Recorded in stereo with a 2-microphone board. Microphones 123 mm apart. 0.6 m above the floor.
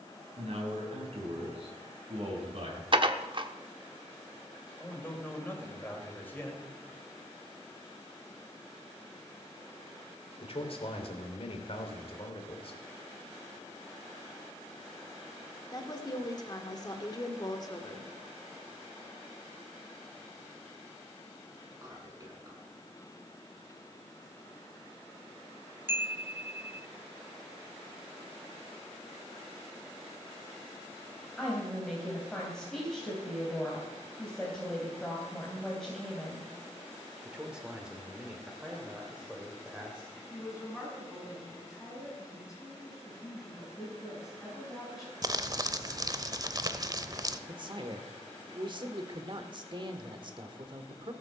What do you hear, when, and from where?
0.4 s a man speaking: 50° right (ahead or behind), 5 m
2.9 s dishes clattering: 40° right (ahead or behind), 0.9 m
4.8 s a man speaking: 15° left (ahead or behind), 3 m
10.4 s a man speaking: 50° left (ahead or behind), 2.5 m
15.7 s a woman speaking: 35° left (ahead or behind), 1.8 m
21.5 s whispering: 30° right (ahead or behind), 6 m
25.9 s a chime: 20° right (ahead or behind), 0.6 m
31.4 s a woman speaking: 5° left (ahead or behind), 3 m
37.2 s a man speaking: 5° right (ahead or behind), 1.6 m
38.6 s a man speaking: 10° right (ahead or behind), 2.5 m
40.3 s a woman speaking: 5° right (ahead or behind), 4.5 m
45.2 s crumpling: 30° right (ahead or behind), 0.7 m
47.5 s a man speaking: 40° right (ahead or behind), 1.6 m